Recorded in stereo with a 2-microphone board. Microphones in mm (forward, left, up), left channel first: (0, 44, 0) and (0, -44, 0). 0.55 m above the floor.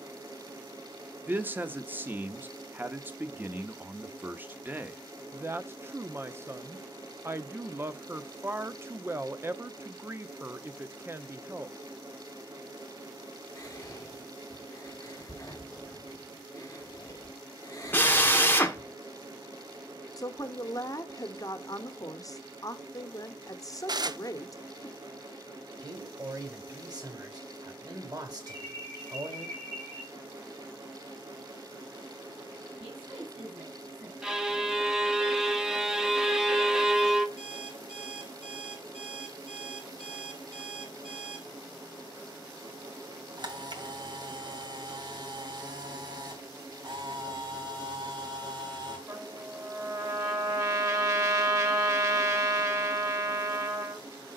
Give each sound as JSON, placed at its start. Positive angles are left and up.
{"t": 1.3, "sound": "a man speaking", "side_deg": -20, "distance_m": 0.9}
{"t": 5.3, "sound": "a woman speaking", "side_deg": -25, "distance_m": 0.7}
{"t": 13.6, "sound": "whispering", "side_deg": 35, "distance_m": 1.5}
{"t": 17.9, "sound": "a drill", "side_deg": 25, "distance_m": 1.3}
{"t": 20.2, "sound": "a woman speaking", "side_deg": 40, "distance_m": 1.0}
{"t": 23.9, "sound": "dishes clattering", "side_deg": -50, "distance_m": 0.5}
{"t": 25.8, "sound": "a man speaking", "side_deg": -45, "distance_m": 2.5}
{"t": 28.5, "sound": "an alarm", "side_deg": 40, "distance_m": 2.5}
{"t": 32.8, "sound": "a woman speaking", "side_deg": -70, "distance_m": 7.0}
{"t": 34.2, "sound": "a violin", "side_deg": -5, "distance_m": 0.9}
{"t": 37.4, "sound": "an alarm clock", "side_deg": -70, "distance_m": 4.0}
{"t": 43.4, "sound": "a camera shutter", "side_deg": -60, "distance_m": 1.9}
{"t": 49.1, "sound": "a trumpet", "side_deg": -35, "distance_m": 2.0}